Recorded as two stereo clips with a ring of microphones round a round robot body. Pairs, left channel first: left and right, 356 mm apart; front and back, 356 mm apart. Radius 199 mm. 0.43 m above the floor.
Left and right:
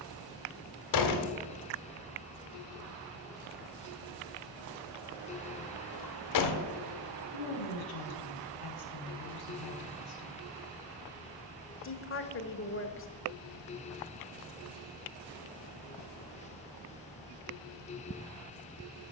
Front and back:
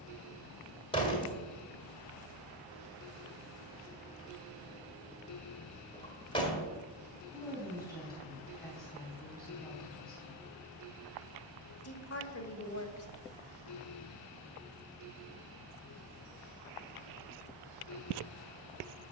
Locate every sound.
0.9 s a door slam: 75° left, 1.7 m
7.3 s a woman speaking: 80° left, 4 m
11.8 s a woman speaking: 40° left, 1.6 m